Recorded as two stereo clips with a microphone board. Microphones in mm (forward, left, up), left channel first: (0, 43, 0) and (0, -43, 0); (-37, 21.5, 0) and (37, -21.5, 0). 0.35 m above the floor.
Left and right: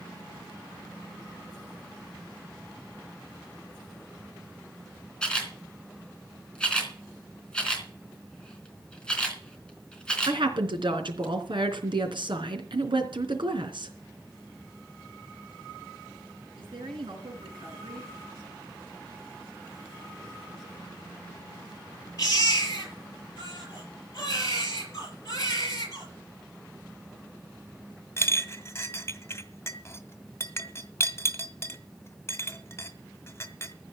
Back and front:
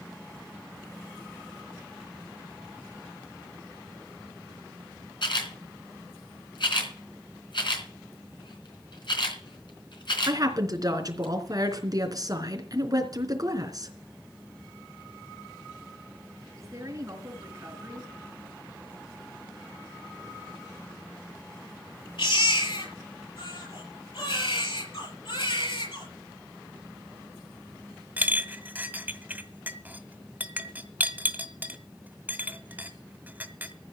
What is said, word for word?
I happened to dodge a ball fired from the other side, and it went through the glass. Is there any hope of recovery?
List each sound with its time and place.
5.2 s a camera shutter: 170° left, 3.5 m
10.3 s a woman speaking: 75° right, 3.5 m
16.6 s a woman speaking: 85° right, 5.5 m
22.2 s a baby crying: 135° left, 6.5 m
28.2 s a clink: 35° left, 1.5 m